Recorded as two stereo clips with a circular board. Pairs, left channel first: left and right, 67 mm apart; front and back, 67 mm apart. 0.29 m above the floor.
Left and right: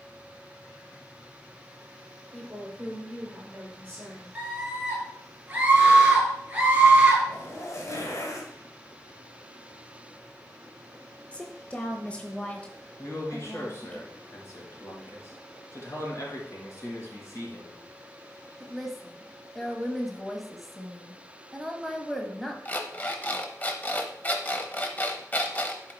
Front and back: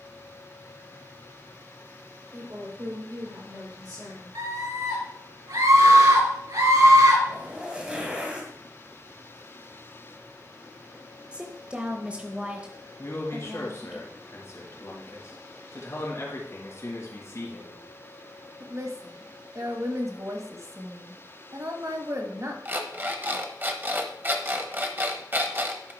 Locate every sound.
2.3 s a woman speaking: 160° left, 5.5 m
4.3 s a scream: 160° right, 4 m
7.3 s a zipper: 115° left, 1.5 m
11.3 s a woman speaking: 135° left, 0.9 m
13.0 s a man speaking: 45° left, 3.5 m
18.6 s a woman speaking: straight behind, 1.3 m
22.6 s an alarm clock: 140° left, 0.9 m